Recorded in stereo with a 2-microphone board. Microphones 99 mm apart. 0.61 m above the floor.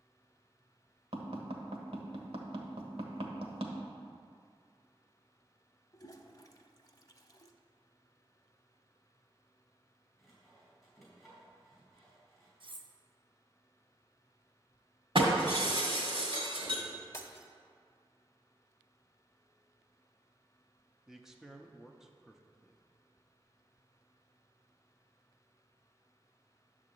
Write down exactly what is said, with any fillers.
The experiment works perfectly.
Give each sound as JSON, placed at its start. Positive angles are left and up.
{"t": 1.1, "sound": "tapping", "side_deg": -75, "distance_m": 1.3}
{"t": 5.9, "sound": "a toilet flushing", "side_deg": 40, "distance_m": 0.6}
{"t": 10.2, "sound": "sawing", "side_deg": 0, "distance_m": 3.5}
{"t": 12.6, "sound": "cutlery clinking", "side_deg": -60, "distance_m": 0.7}
{"t": 15.2, "sound": "breaking glass", "side_deg": -65, "distance_m": 1.8}
{"t": 17.1, "sound": "breaking glass", "side_deg": 30, "distance_m": 1.0}
{"t": 21.1, "sound": "a man speaking", "side_deg": -5, "distance_m": 0.6}